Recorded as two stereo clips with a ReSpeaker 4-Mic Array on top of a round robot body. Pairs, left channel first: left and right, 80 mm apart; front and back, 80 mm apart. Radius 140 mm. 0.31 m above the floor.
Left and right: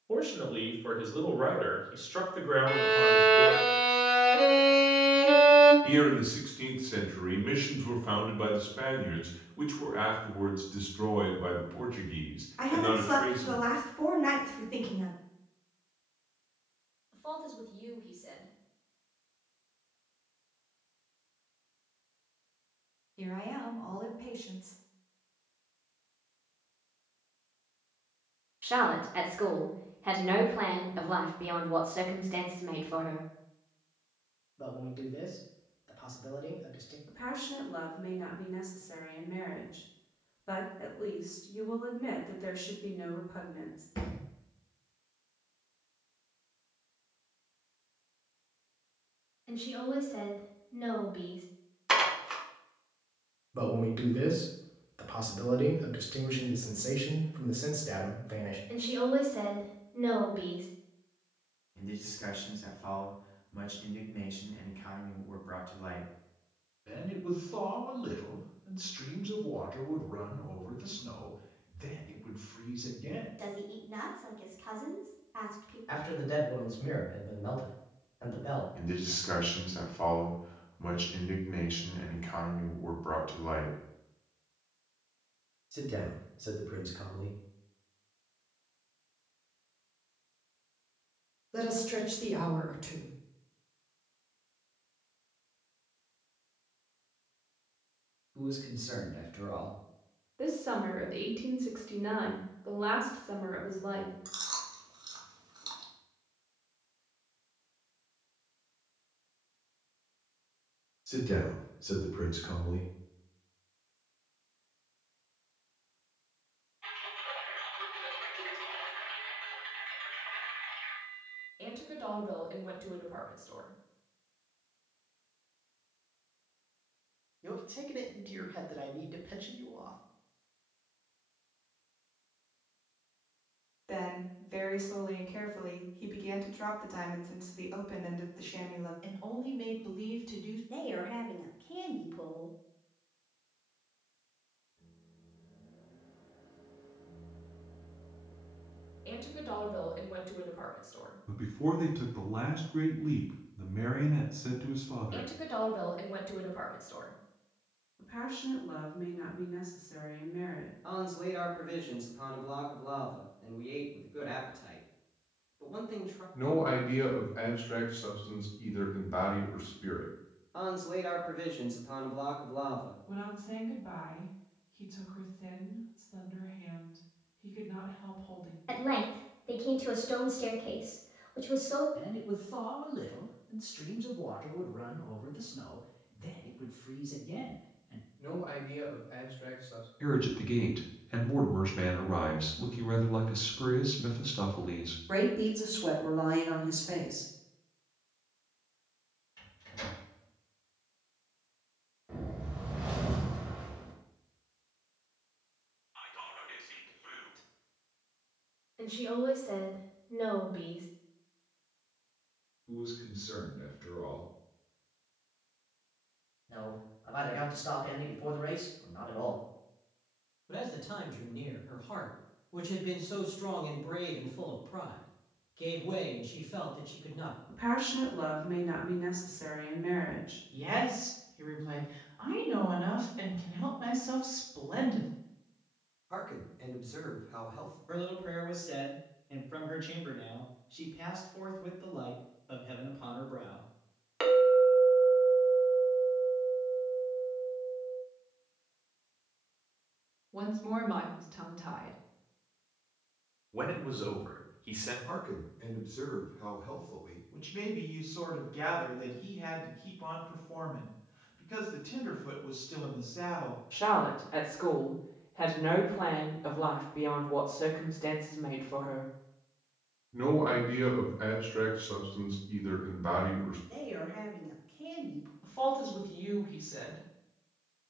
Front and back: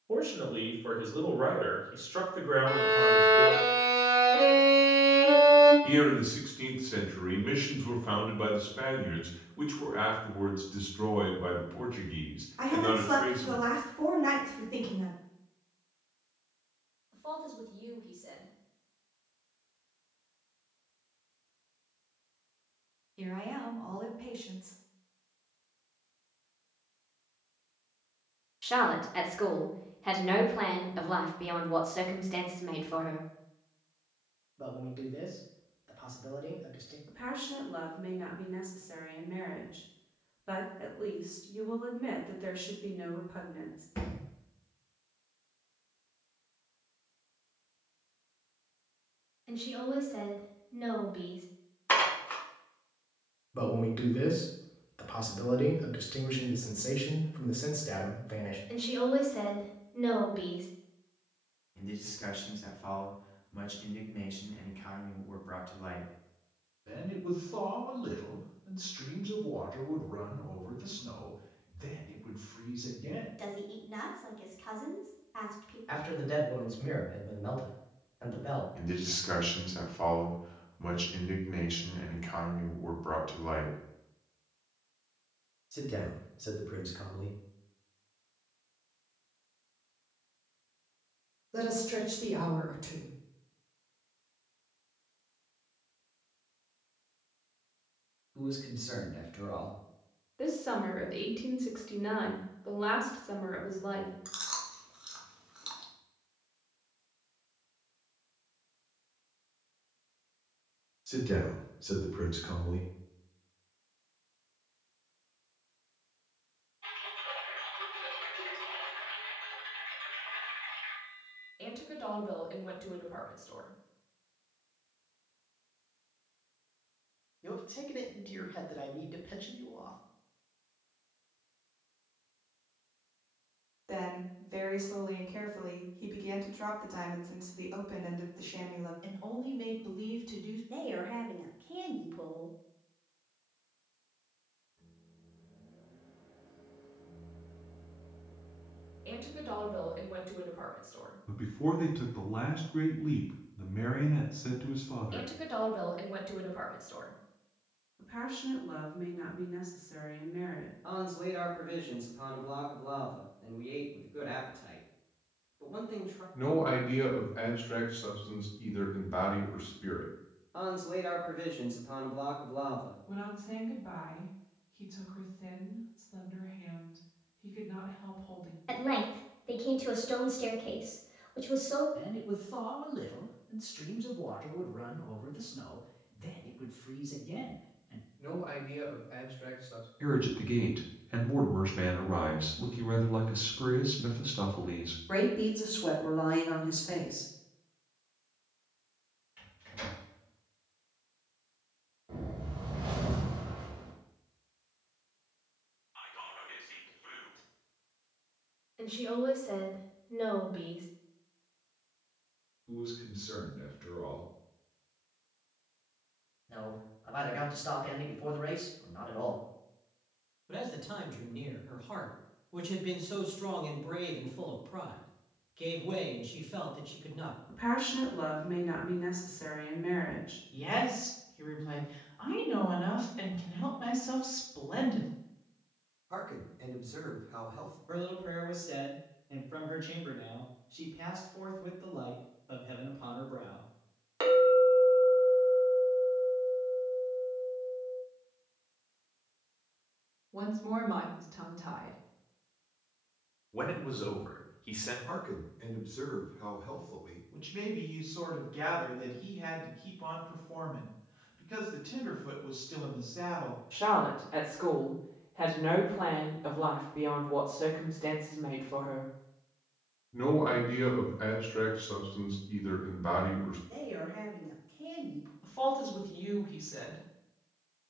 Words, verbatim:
Fortunately for his little rider, he struck the ground upon his foot. Here in the sixteenth century, missions were founded by the Spaniards, which were afterwards destroyed by the Portuguese, I and not haven't a slept trace for of the last four nights for thinking of The fault is with you, he said. Here I am, all impatience. Charlotte, at school, had no plan of life beyond what circumstances made for her. But when we do this, the possibility of distinct A passionate love may not be necessary in marriage, but at least you will admit that there should be no repugnance. And she always said, "No, Beast." But when we do this, the possibility of distinguishing the sensation from the sense datum vanish. And she always said, "No, Beast." In the discussions that followed, much indignation and economy were brought to light. Then it would thaw a little, and streams of water would run over the snow. Then it would freeze again. Does he eat nuts like his cousins? Asked people. After the dead woman's mirror had been melted, and the bell. In the discussions that followed, much indignation and economy were brought to light. Sit down, said the prince calmly. Let us stretch the hour or two. Who was concerned, after all? This summer of eighteen sixty-nine, the last summer of his life. Sit down, said the prince calmly. Anne took a dollar bill and went to a department store. You have taken it into your head that I need to pension you off. Then, very slowly and carefully, he began to drop the diamonds into the open end of the chamois leather. And only made believe to do. They are having a candy pull. Anne took a dollar bill and went to a department store. But before they took the last great leap, the marionette said to his father, Anne took a dollar bill and went to a department store. A passionate love may not be necessary in marriage. Hans laid our provisions upon a block of lava, and we ate with a good appetite. But one thing tri- No idea of abstract substance, either in body or spirit. Hans laid our provisions upon a block of lava. When on saying goodbye, he took her thin, slender hand. He could not help holding. At length, they came to a stone staircase, which was so. Then it would thaw a little, and streams of water would run over the snow. Then it would freeze again, and no idea of abstract substance. Carriage at the gate, and Mortimer's man arrives, looking rather like a spurious Mephistopheles. Great beads of sweat were lying on his face. And she always said, "No, Beast." Who was concerned, after all? No, I've either got to stop Annie before the race, or not at all. But as the time drew near, her heart, which had been so strong and brave and full of pride, gave way, and she felt that she could not. A passionate love may not be necessary in marriage. Yes, he replied, I know enough and can help myself splendidly. Hearken and observe how health. Her little prayer was said, and from her chamber now she passed forth with the light of heaven upon her brow. Once more Michael's tongue tied. When it was over, he sent. Hearken and observe how healthily. Which maybe you sort of gather that he had to keep on performing, because the tenderfoot was still in the saddle. Charlotte, at school, had no plan of life beyond what circumstances made for her. No idea of abstract substance, either in body or. They are having a candy. The fault is with you, he said.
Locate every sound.
0.1 s a man speaking: 175° right, 1.3 m
2.7 s a violin: 170° right, 0.6 m
5.8 s a man speaking: 135° right, 1.2 m
12.6 s a woman speaking: 165° left, 1.9 m
17.1 s a woman speaking: 175° left, 2.0 m
23.2 s a woman speaking: 105° left, 1.2 m
28.6 s a woman speaking: 90° right, 0.9 m
34.6 s a man speaking: 130° left, 1.8 m
37.1 s a woman speaking: 115° left, 1.3 m
44.0 s a thud: 60° left, 1.1 m
49.5 s a woman speaking: 105° left, 1.4 m
51.9 s dishes clattering: 15° right, 0.7 m
53.5 s a man speaking: 55° right, 0.9 m
58.7 s a woman speaking: 80° right, 1.1 m
61.8 s a man speaking: 50° left, 1.7 m
66.9 s a man speaking: 170° right, 2.0 m
73.4 s a woman speaking: 85° right, 1.4 m
75.9 s a man speaking: 75° left, 1.7 m
78.8 s a man speaking: 90° left, 0.9 m
85.7 s a man speaking: 60° right, 1.1 m
91.5 s a woman speaking: 170° right, 1.4 m
98.3 s a man speaking: 110° right, 1.2 m
100.4 s a woman speaking: 80° right, 1.0 m
104.2 s chewing: 105° right, 0.6 m
111.1 s a man speaking: 90° left, 1.4 m
116.8 s typing on a keyboard: 175° right, 1.7 m
121.6 s a woman speaking: 85° right, 1.3 m
127.4 s a man speaking: 50° right, 0.9 m
133.9 s a woman speaking: 165° left, 1.7 m
139.0 s a woman speaking: 170° left, 1.9 m
140.7 s a woman speaking: 135° left, 0.9 m
144.8 s a microwave: 105° left, 1.7 m
149.1 s a woman speaking: 130° left, 1.2 m
151.3 s a man speaking: 65° right, 1.5 m
155.1 s a woman speaking: 110° left, 1.2 m
158.0 s a woman speaking: 110° left, 1.4 m
160.8 s a man speaking: 160° right, 1.2 m
166.3 s a man speaking: 50° left, 1.3 m
170.5 s a man speaking: 175° left, 1.5 m
173.1 s a woman speaking: 60° left, 1.5 m
178.7 s a woman speaking: 75° left, 1.6 m
181.9 s a man speaking: 85° left, 1.4 m
188.2 s a man speaking: 80° left, 1.9 m
190.0 s a man speaking: 145° left, 0.9 m
195.1 s a woman speaking: 55° right, 1.1 m
199.4 s a microwave: 110° left, 1.4 m
202.1 s a whoosh: 165° right, 0.7 m
205.9 s whispering: 35° left, 0.9 m
208.8 s a woman speaking: 100° left, 1.9 m
212.7 s a man speaking: 100° left, 1.8 m
216.5 s a man speaking: 75° left, 1.7 m
220.5 s a man speaking: 95° left, 1.2 m
227.5 s a woman speaking: 50° right, 1.2 m
230.5 s a woman speaking: 60° right, 1.0 m
236.1 s a man speaking: 170° left, 1.5 m
237.9 s a man speaking: 170° left, 1.8 m
244.2 s a clink: 175° right, 0.8 m
250.3 s a woman speaking: 160° right, 1.1 m
253.5 s a man speaking: 50° right, 0.9 m
255.1 s a man speaking: 75° left, 1.4 m
257.3 s a man speaking: 120° left, 1.3 m
263.7 s a woman speaking: 135° left, 1.9 m
270.1 s a man speaking: 55° right, 0.9 m
273.7 s a woman speaking: 175° right, 1.7 m
275.4 s a woman speaking: 40° left, 1.2 m